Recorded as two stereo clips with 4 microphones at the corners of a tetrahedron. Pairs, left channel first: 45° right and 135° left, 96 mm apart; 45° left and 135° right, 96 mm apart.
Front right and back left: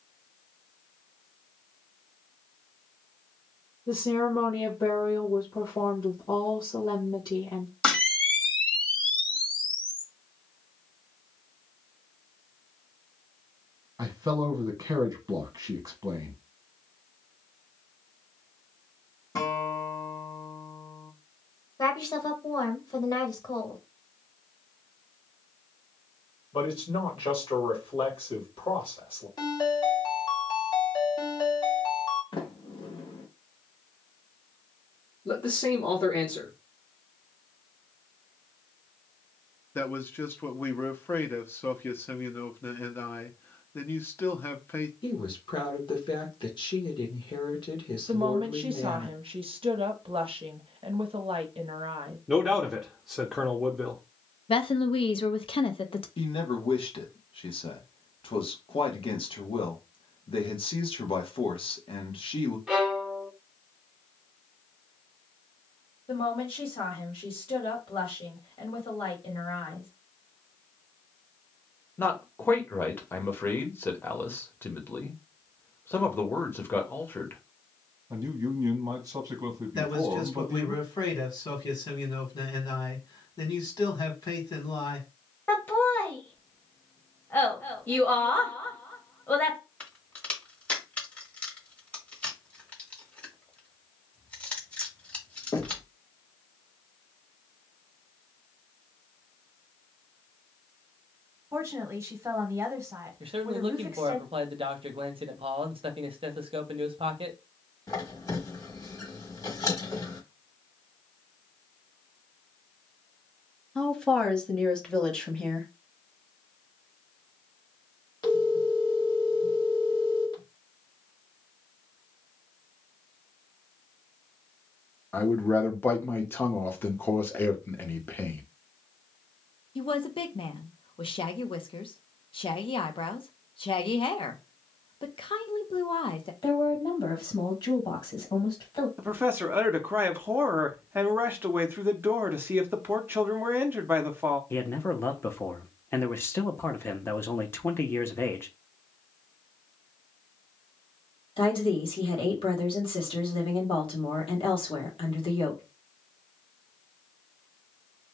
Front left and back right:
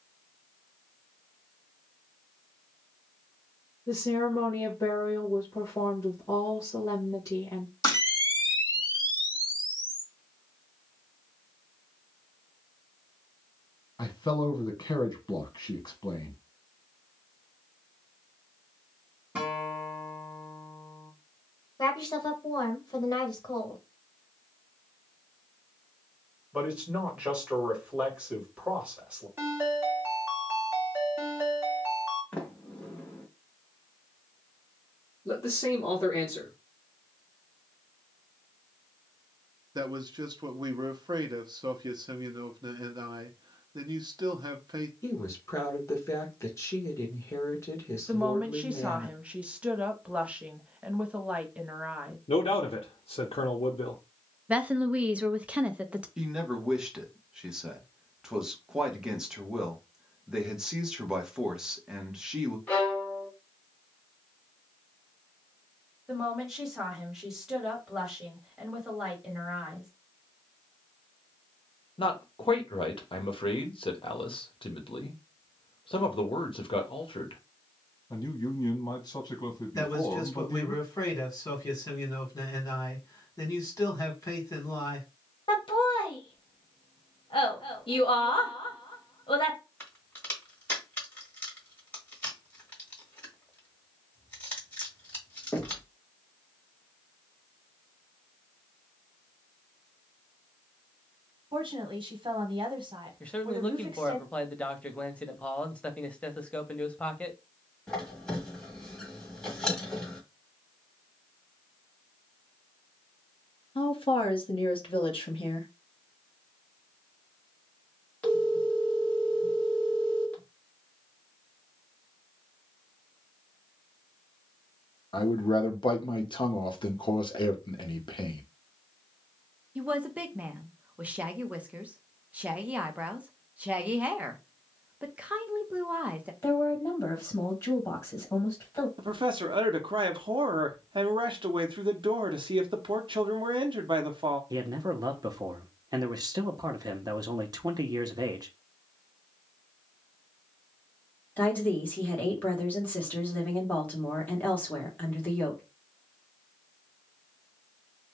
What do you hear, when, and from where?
3.9 s a woman speaking: 5° right, 1.1 m
7.8 s a camera shutter: 25° left, 1.2 m
14.0 s a man speaking: 90° left, 1.1 m
19.4 s a guitar: 70° right, 1.2 m
21.8 s a woman speaking: straight ahead, 1.1 m
26.5 s a man speaking: 55° right, 1.6 m
29.4 s a ringtone: 70° right, 1.6 m
32.3 s a sliding door: 30° right, 0.8 m
35.2 s a man speaking: 10° right, 0.9 m
39.8 s a man speaking: 110° right, 0.5 m
45.0 s a woman speaking: 15° right, 1.1 m
48.1 s a woman speaking: 150° left, 0.7 m
52.3 s a man speaking: 50° left, 0.6 m
54.5 s a woman speaking: 60° right, 0.5 m
56.2 s a man speaking: 50° right, 0.9 m
62.7 s a violin: 70° left, 1.1 m
66.1 s a woman speaking: 50° right, 1.6 m
72.0 s a man speaking: 20° left, 0.8 m
78.1 s a man speaking: 85° left, 1.1 m
79.8 s a man speaking: 10° right, 1.6 m
85.5 s laughter: 20° left, 0.9 m
89.8 s a crack: 10° left, 1.3 m
95.5 s knocking: 15° right, 0.8 m
101.5 s a woman speaking: 165° right, 1.0 m
103.2 s a man speaking: 120° left, 0.6 m
107.9 s a squeak: 30° right, 1.6 m
113.8 s a woman speaking: 35° left, 0.9 m
118.2 s a phone ringing: 25° right, 1.2 m
125.1 s a man speaking: 20° left, 0.7 m
129.8 s a woman speaking: 60° right, 0.6 m
136.4 s a woman speaking: 15° right, 1.7 m
139.0 s a man speaking: 160° right, 0.5 m
144.5 s a man speaking: 105° right, 0.6 m
151.4 s a woman speaking: 25° right, 1.3 m